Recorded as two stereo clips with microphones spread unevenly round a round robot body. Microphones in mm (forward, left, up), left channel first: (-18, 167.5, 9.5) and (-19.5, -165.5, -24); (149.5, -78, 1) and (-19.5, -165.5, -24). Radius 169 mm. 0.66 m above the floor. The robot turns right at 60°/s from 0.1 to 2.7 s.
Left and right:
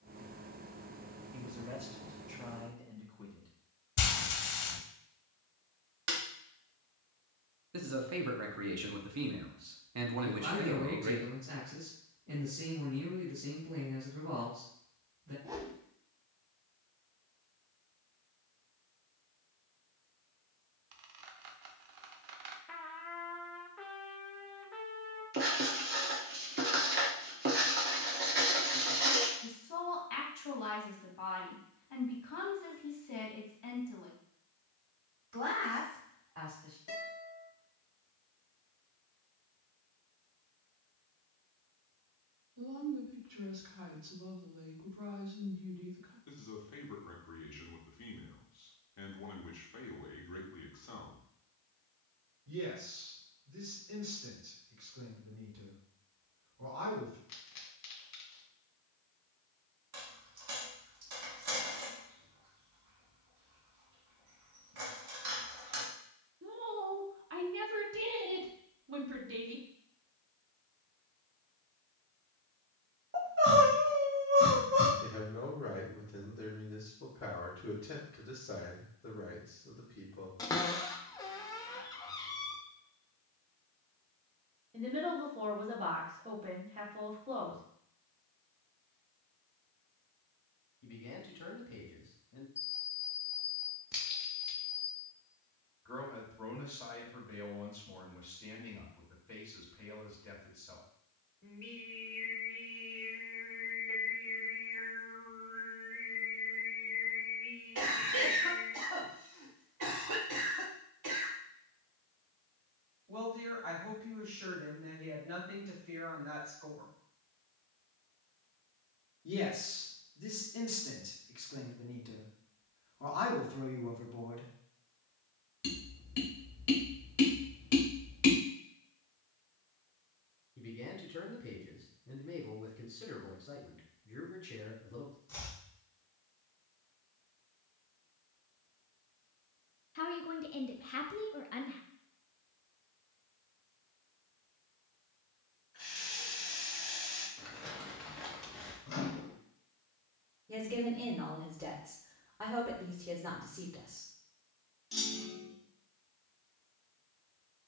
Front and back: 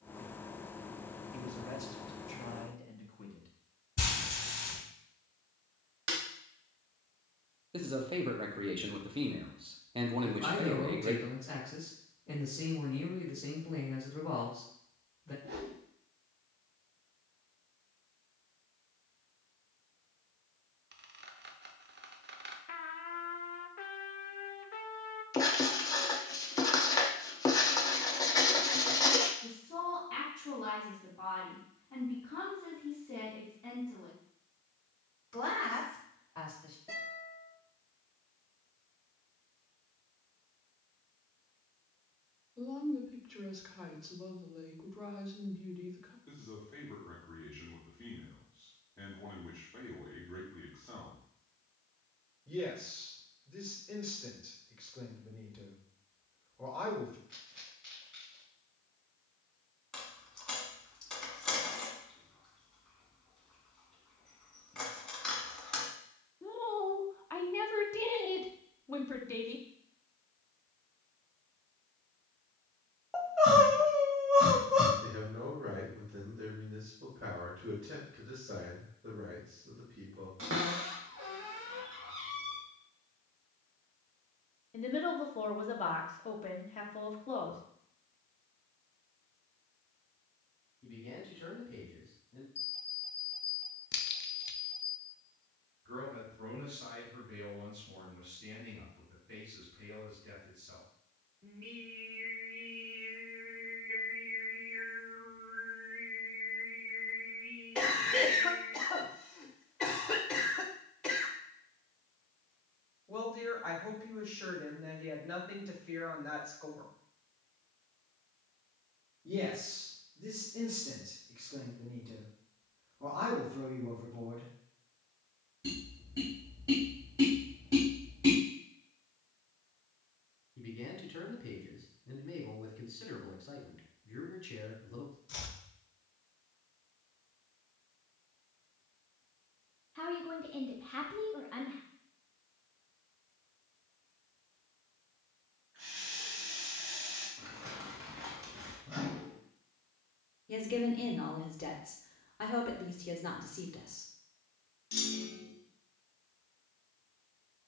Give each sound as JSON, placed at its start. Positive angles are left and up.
{"t": 1.3, "sound": "a man speaking", "azimuth_deg": -75, "distance_m": 1.1}
{"t": 4.0, "sound": "frying", "azimuth_deg": 75, "distance_m": 0.8}
{"t": 6.1, "sound": "a snare drum", "azimuth_deg": -145, "distance_m": 1.2}
{"t": 7.7, "sound": "a man speaking", "azimuth_deg": -105, "distance_m": 0.9}
{"t": 10.2, "sound": "a man speaking", "azimuth_deg": -30, "distance_m": 3.0}
{"t": 15.4, "sound": "a whoosh", "azimuth_deg": -170, "distance_m": 0.6}
{"t": 20.9, "sound": "a squeak", "azimuth_deg": -120, "distance_m": 0.6}
{"t": 22.7, "sound": "a trumpet", "azimuth_deg": -5, "distance_m": 0.5}
{"t": 25.3, "sound": "writing", "azimuth_deg": -45, "distance_m": 0.8}
{"t": 29.4, "sound": "a woman speaking", "azimuth_deg": 105, "distance_m": 1.7}
{"t": 35.3, "sound": "a woman speaking", "azimuth_deg": -40, "distance_m": 3.0}
{"t": 36.9, "sound": "a guitar", "azimuth_deg": 130, "distance_m": 2.0}
{"t": 42.6, "sound": "a woman speaking", "azimuth_deg": -65, "distance_m": 2.0}
{"t": 46.3, "sound": "a man speaking", "azimuth_deg": 105, "distance_m": 1.3}
{"t": 52.5, "sound": "a man speaking", "azimuth_deg": -60, "distance_m": 2.0}
{"t": 57.3, "sound": "a pop", "azimuth_deg": 120, "distance_m": 2.0}
{"t": 59.9, "sound": "a dropped coin", "azimuth_deg": -60, "distance_m": 1.7}
{"t": 66.4, "sound": "a woman speaking", "azimuth_deg": -55, "distance_m": 1.1}
{"t": 73.1, "sound": "crying", "azimuth_deg": -75, "distance_m": 1.2}
{"t": 75.0, "sound": "a man speaking", "azimuth_deg": 150, "distance_m": 1.6}
{"t": 80.4, "sound": "a cupboard door", "azimuth_deg": 170, "distance_m": 0.8}
{"t": 84.7, "sound": "a woman speaking", "azimuth_deg": -25, "distance_m": 1.2}
{"t": 90.8, "sound": "a man speaking", "azimuth_deg": 90, "distance_m": 1.4}
{"t": 92.5, "sound": "an alarm clock", "azimuth_deg": 10, "distance_m": 1.4}
{"t": 93.9, "sound": "a crack", "azimuth_deg": -5, "distance_m": 0.8}
{"t": 95.8, "sound": "a man speaking", "azimuth_deg": 175, "distance_m": 2.5}
{"t": 101.4, "sound": "singing", "azimuth_deg": 150, "distance_m": 2.5}
{"t": 107.8, "sound": "a cough", "azimuth_deg": -60, "distance_m": 2.0}
{"t": 113.1, "sound": "a woman speaking", "azimuth_deg": -45, "distance_m": 3.0}
{"t": 119.2, "sound": "a man speaking", "azimuth_deg": 140, "distance_m": 1.7}
{"t": 125.6, "sound": "tapping", "azimuth_deg": 130, "distance_m": 1.4}
{"t": 130.6, "sound": "a man speaking", "azimuth_deg": 20, "distance_m": 1.4}
{"t": 135.3, "sound": "chopping", "azimuth_deg": 5, "distance_m": 0.7}
{"t": 139.9, "sound": "a woman speaking", "azimuth_deg": 120, "distance_m": 0.5}
{"t": 145.7, "sound": "a running tap", "azimuth_deg": 165, "distance_m": 1.8}
{"t": 147.4, "sound": "crumpling", "azimuth_deg": -170, "distance_m": 1.2}
{"t": 148.9, "sound": "a microwave", "azimuth_deg": 125, "distance_m": 1.7}
{"t": 150.5, "sound": "a woman speaking", "azimuth_deg": -10, "distance_m": 1.6}
{"t": 154.9, "sound": "a clunk", "azimuth_deg": -5, "distance_m": 1.1}